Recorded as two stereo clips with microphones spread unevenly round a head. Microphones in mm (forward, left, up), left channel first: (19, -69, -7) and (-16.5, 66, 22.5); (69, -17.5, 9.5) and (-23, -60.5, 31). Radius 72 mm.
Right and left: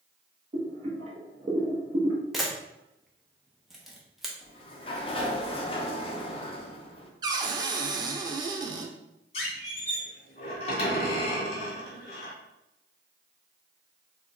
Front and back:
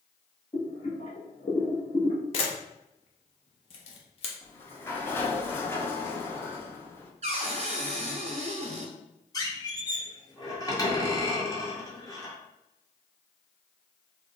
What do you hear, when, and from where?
0.5 s boiling: 80° left, 1.1 m
2.3 s a camera shutter: 30° left, 0.8 m
4.4 s a sliding door: 45° right, 0.7 m
7.2 s a cupboard door: 165° left, 0.5 m
9.3 s a squeak: 30° right, 1.8 m